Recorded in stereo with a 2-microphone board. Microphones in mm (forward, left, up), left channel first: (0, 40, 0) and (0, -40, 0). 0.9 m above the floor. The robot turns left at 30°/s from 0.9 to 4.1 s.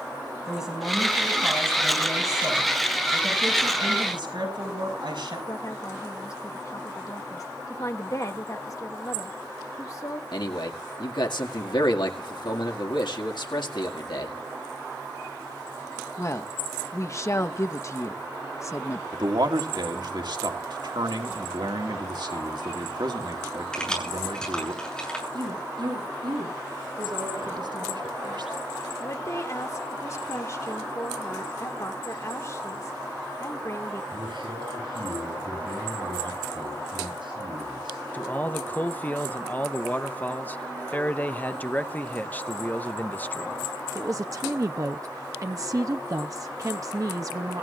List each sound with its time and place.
0.5 s a woman speaking: 5° right, 6.5 m; by 5.4 s 100° right, 6.5 m
5.5 s a woman speaking: 45° left (ahead or behind), 1.4 m
10.3 s a man speaking: 70° left (ahead or behind), 2.0 m
16.2 s a woman speaking: 35° left (ahead or behind), 1.1 m
19.1 s a man speaking: 65° right (ahead or behind), 2.5 m
23.7 s keys jangling: 10° left (ahead or behind), 8.5 m
25.3 s a woman speaking: 70° right (ahead or behind), 5 m
29.0 s a woman speaking: 40° left (ahead or behind), 2 m
34.1 s a man speaking: 85° right, 10 m
38.1 s a man speaking: 20° left (ahead or behind), 0.8 m
44.0 s a woman speaking: 45° right (ahead or behind), 0.7 m